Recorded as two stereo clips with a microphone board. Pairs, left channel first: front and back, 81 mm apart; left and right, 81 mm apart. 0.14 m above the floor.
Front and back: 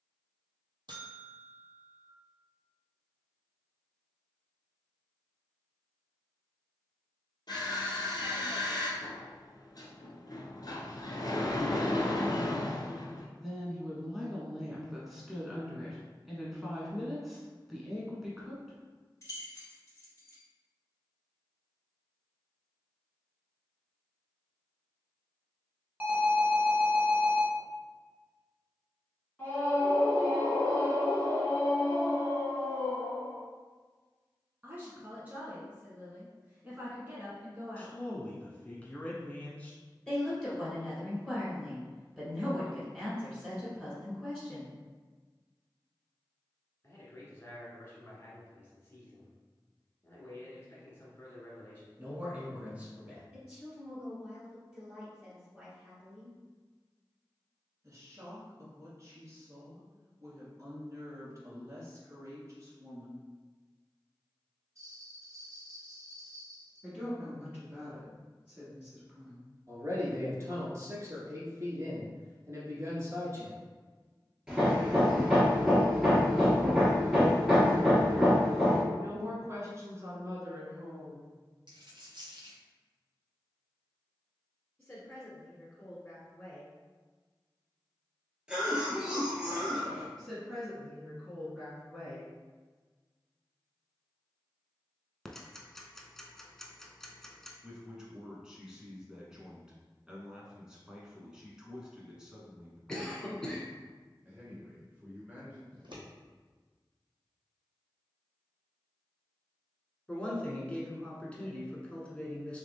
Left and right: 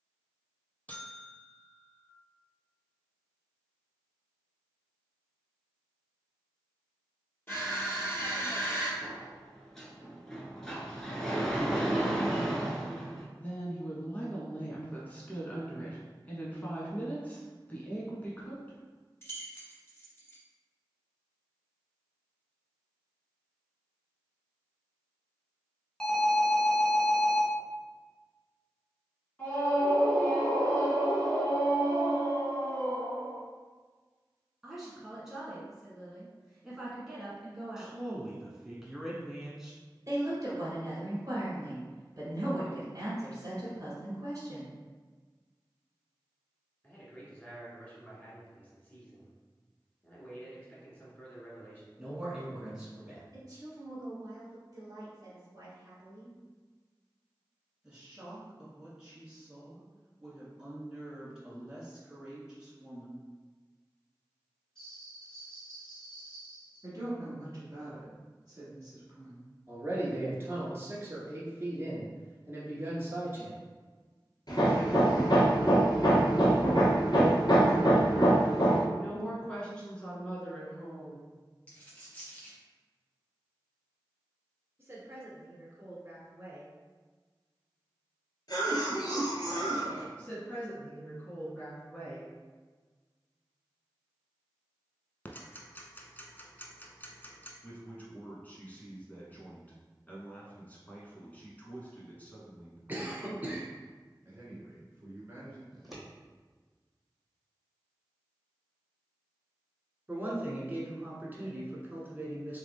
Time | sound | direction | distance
0.9 | a buzzer | 160° left | 1.0 m
7.5 | crushing | 30° left | 1.1 m
9.0 | a sliding door | 10° left | 0.8 m
13.4 | a woman speaking | 100° left | 1.1 m
19.2 | keys jangling | 40° left | 1.4 m
26.0 | an alarm | 160° left | 1.3 m
29.4 | a scream | 50° left | 1.9 m
34.6 | a woman speaking | 170° right | 1.1 m
37.8 | a man speaking | 20° right | 1.0 m
40.1 | a woman speaking | 80° right | 1.4 m
46.8 | a man speaking | 40° left | 1.8 m
52.0 | a man speaking | 155° right | 1.5 m
53.3 | a woman speaking | 100° right | 1.7 m
57.8 | a woman speaking | 165° right | 1.8 m
64.8 | a bell | 165° left | 2.0 m
66.8 | a woman speaking | 110° right | 1.6 m
69.7 | a man speaking | 140° right | 1.5 m
74.5 | hammering | 100° left | 1.7 m
79.0 | a woman speaking | 160° left | 1.4 m
81.7 | a dropped coin | 160° left | 1.4 m
84.8 | a woman speaking | 60° right | 1.2 m
88.5 | a cough | 105° left | 1.9 m
90.2 | a woman speaking | 80° left | 1.5 m
95.2 | ticking | 80° left | 0.5 m
97.6 | a man speaking | 115° left | 1.1 m
102.9 | a cough | 65° right | 1.2 m
104.2 | a man speaking | 125° right | 1.9 m
105.7 | scissors | straight behind | 1.6 m
110.1 | a man speaking | 60° right | 1.1 m